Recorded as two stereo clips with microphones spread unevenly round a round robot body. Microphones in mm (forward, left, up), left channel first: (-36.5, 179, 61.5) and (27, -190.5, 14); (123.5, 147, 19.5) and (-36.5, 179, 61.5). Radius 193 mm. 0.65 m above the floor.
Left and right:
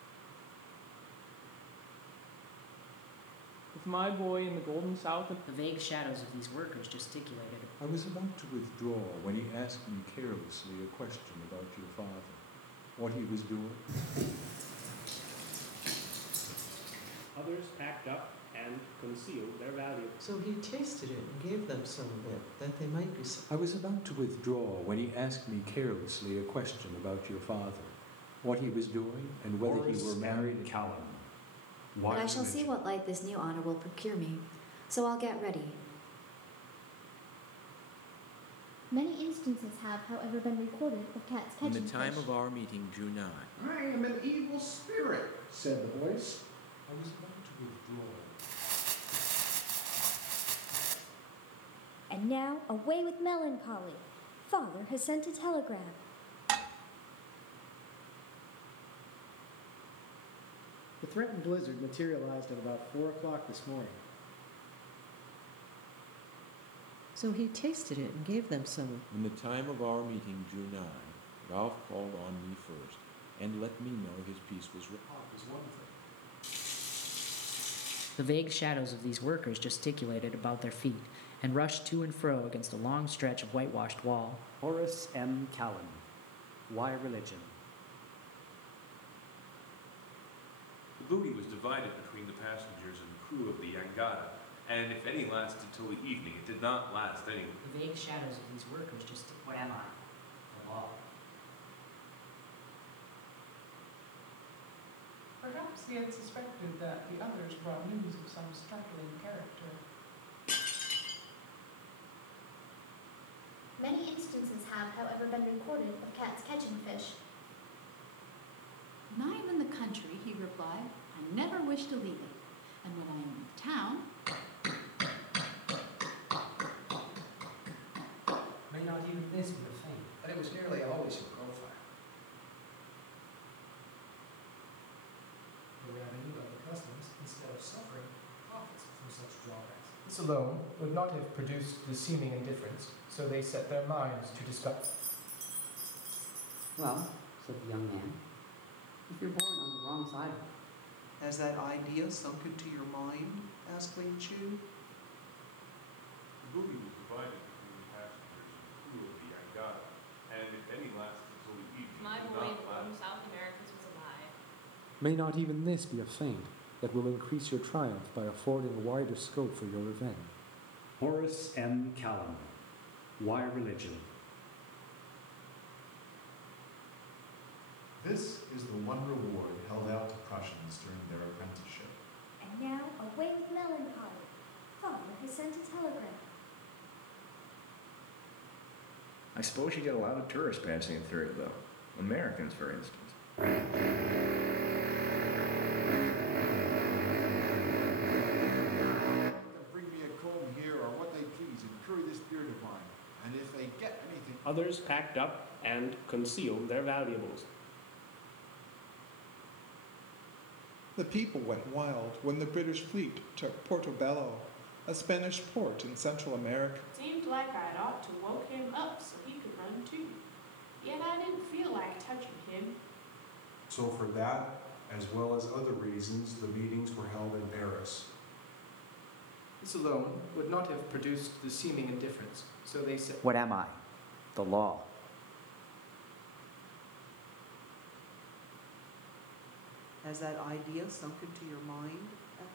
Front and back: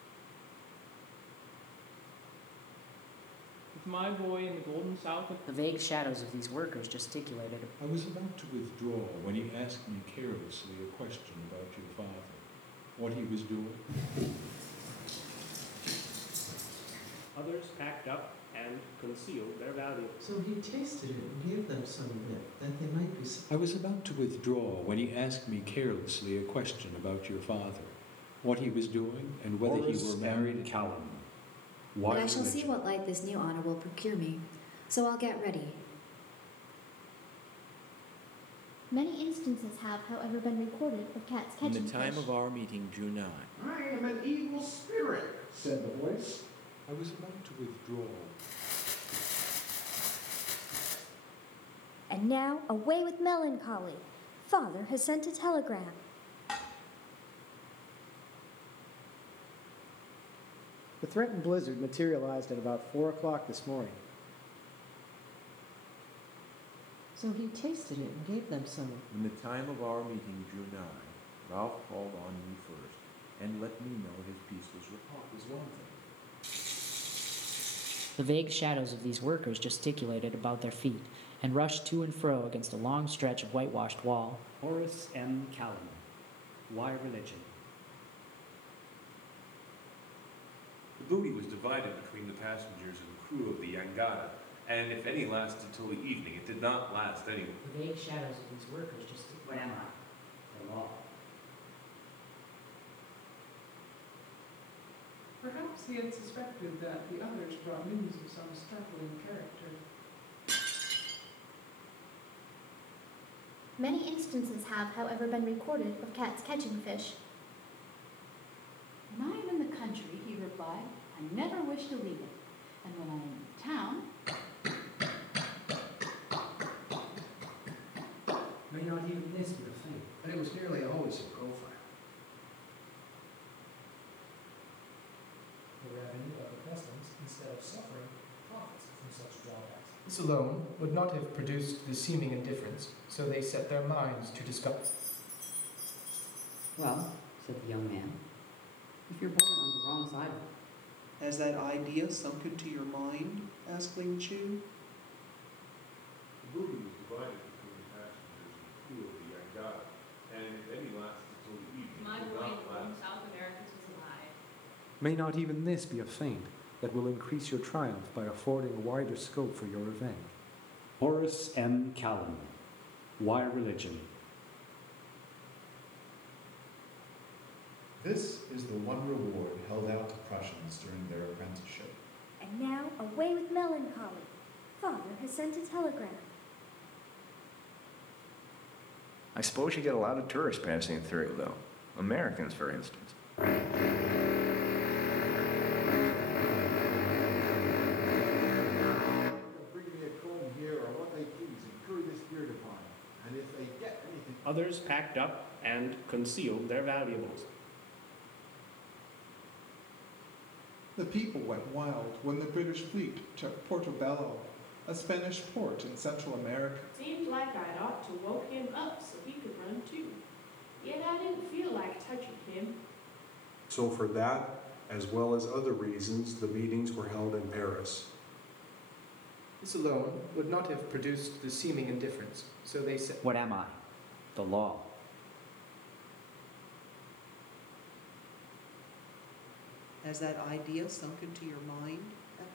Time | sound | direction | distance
3.8 | a woman speaking | 150° right | 0.6 m
5.5 | a man speaking | 45° left | 1.3 m
7.8 | a man speaking | 175° right | 1.2 m
13.9 | running footsteps | 145° right | 1.4 m
17.4 | a man speaking | 20° right | 1.1 m
20.2 | a woman speaking | 170° right | 2.5 m
23.5 | a man speaking | 5° right | 1.1 m
29.6 | a man speaking | 110° left | 1.6 m
32.1 | a woman speaking | 5° left | 1.5 m
38.9 | a woman speaking | 15° right | 0.8 m
41.6 | a man speaking | 145° left | 0.5 m
43.6 | a man speaking | 135° right | 1.5 m
46.9 | a man speaking | 75° left | 1.7 m
48.4 | tearing paper | 35° right | 1.0 m
52.1 | a woman speaking | 20° left | 0.7 m
56.5 | dishes clattering | 100° right | 0.8 m
61.0 | a man speaking | 40° left | 0.8 m
67.2 | a woman speaking | 120° right | 0.6 m
69.1 | a man speaking | 105° right | 0.5 m
75.1 | a man speaking | 95° right | 4.5 m
76.4 | a running tap | 175° left | 3.5 m
78.2 | a man speaking | 140° left | 0.5 m
84.6 | a man speaking | 150° right | 0.8 m
91.0 | a man speaking | 150° left | 1.7 m
97.6 | a man speaking | 120° right | 2 m
99.4 | a man speaking | 65° right | 6 m
105.4 | a woman speaking | 55° right | 3.5 m
110.5 | dishes clattering | 170° left | 1.3 m
113.8 | a woman speaking | 90° left | 2 m
119.1 | a woman speaking | 100° right | 1.4 m
124.3 | a clap | 125° right | 6 m
128.7 | a man speaking | 60° right | 5 m
130.2 | a man speaking | 60° right | 4.5 m
135.8 | a man speaking | 120° right | 5.5 m
140.1 | a man speaking | straight ahead | 3.5 m
144.8 | keys jangling | 85° right | 4 m
146.8 | a man speaking | 5° right | 1.9 m
149.4 | a bell | 10° left | 0.6 m
151.2 | a woman speaking | 125° left | 1.6 m
156.4 | a man speaking | 100° right | 1.6 m
161.9 | a woman speaking | 55° right | 2.5 m
165.0 | a man speaking | 55° right | 0.6 m
171.0 | a man speaking | 35° left | 1.2 m
178.0 | a man speaking | 140° left | 3 m
182.4 | a woman speaking | 60° left | 1.5 m
189.3 | a man speaking | 50° left | 1.2 m
193.4 | a drill | 15° right | 0.8 m
199.4 | a man speaking | 110° right | 1.2 m
204.4 | a man speaking | 170° left | 1.1 m
211.0 | a woman speaking | 135° right | 1.1 m
216.9 | a woman speaking | 55° right | 2.5 m
223.7 | a man speaking | 65° left | 2.5 m
229.6 | a man speaking | 150° left | 2.0 m
233.2 | a man speaking | 140° right | 0.5 m
240.0 | a woman speaking | straight ahead | 1.2 m